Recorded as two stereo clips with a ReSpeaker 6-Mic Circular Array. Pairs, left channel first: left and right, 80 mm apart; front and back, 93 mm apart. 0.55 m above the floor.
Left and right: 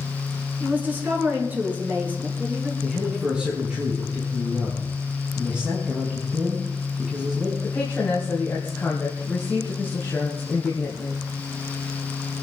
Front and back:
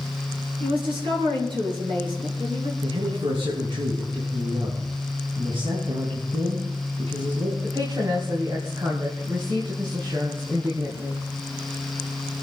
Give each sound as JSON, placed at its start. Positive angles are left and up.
{"t": 0.6, "sound": "a woman speaking", "azimuth_deg": -160, "distance_m": 7.5}
{"t": 2.8, "sound": "a man speaking", "azimuth_deg": -170, "distance_m": 5.5}
{"t": 7.6, "sound": "a woman speaking", "azimuth_deg": 155, "distance_m": 3.5}